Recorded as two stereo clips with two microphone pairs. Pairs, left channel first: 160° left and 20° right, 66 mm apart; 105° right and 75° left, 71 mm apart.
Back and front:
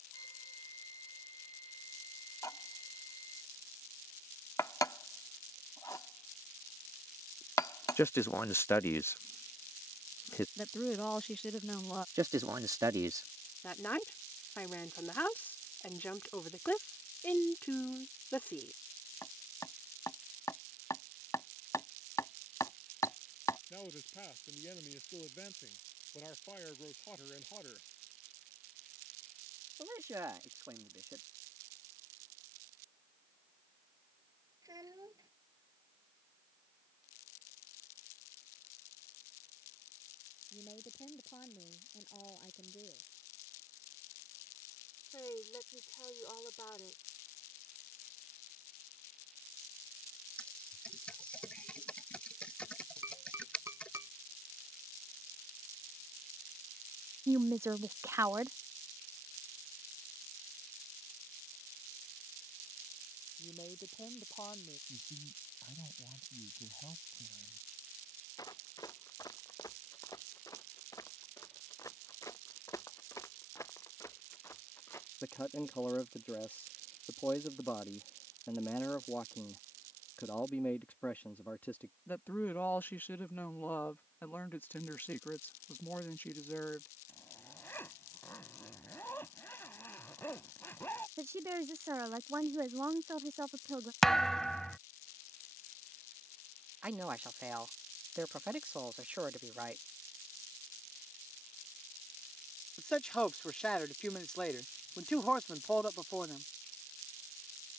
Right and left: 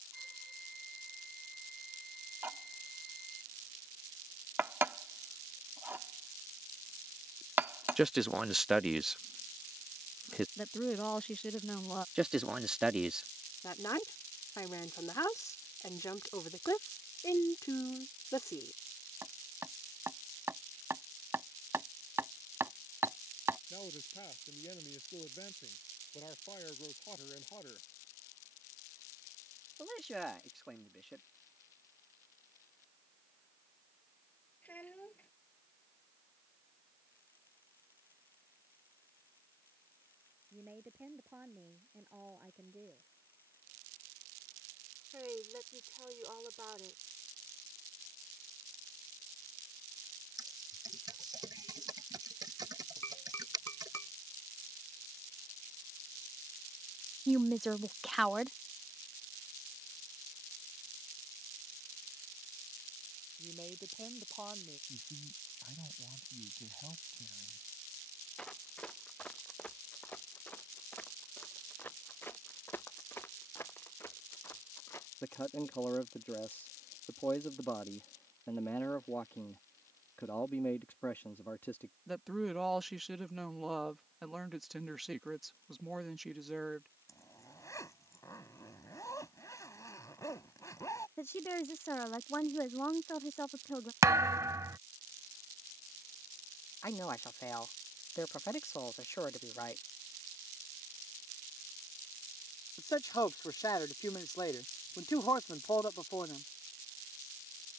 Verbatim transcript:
Just as one studies his... That through it all, she should have known what. Just as one studies. That night, I ran from the house and jumped over the cliff into the sea. Now it has passed and the enemy is still advancing, but our fire grows hotter and hotter. Felicia! Exclaimed the bishop. You may depend upon me in all I can do. Pray, let me tell you all about it. You miserable coward. You may depend upon me. You see, I don't want you to help Karen. The cut and color of the dress, the poise of the body, and the manner of walking could all be made expressions of artistic... That through it all she should have known love and learned its tender secrets was more than she deserved. That she bears a sorrow like one who has long felt herself a pilgrim. I know I shall fail. Their prophetic souls are sure to be right. But such hopes were shattered a few minutes later, when two horsemen pulled up before them.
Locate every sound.
0.1 s a flute: 165° left
2.4 s cutlery clinking: 130° left
8.0 s a man speaking: 150° left
10.6 s a woman speaking: 150° right
12.2 s a man speaking: straight ahead
13.6 s a woman speaking: 140° right
19.2 s hammering: 125° left
23.7 s a man speaking: 140° right
29.8 s a man speaking: 15° right
34.6 s a child speaking: 40° right
40.5 s a woman speaking: 140° left
45.1 s a woman speaking: 130° left
50.4 s typing on a keyboard: 90° left
53.0 s tapping: 60° right
57.3 s a woman speaking: 10° right
63.4 s a woman speaking: 150° left
64.9 s a man speaking: 165° left
68.4 s running footsteps: 175° left; by 75.1 s 155° right
75.2 s a man speaking: 155° right
82.1 s a woman speaking: 155° left
87.1 s a zipper: 145° right
91.2 s a woman speaking: 60° right
94.0 s a thud: 80° left
96.8 s a man speaking: 80° right
102.8 s a man speaking: 120° right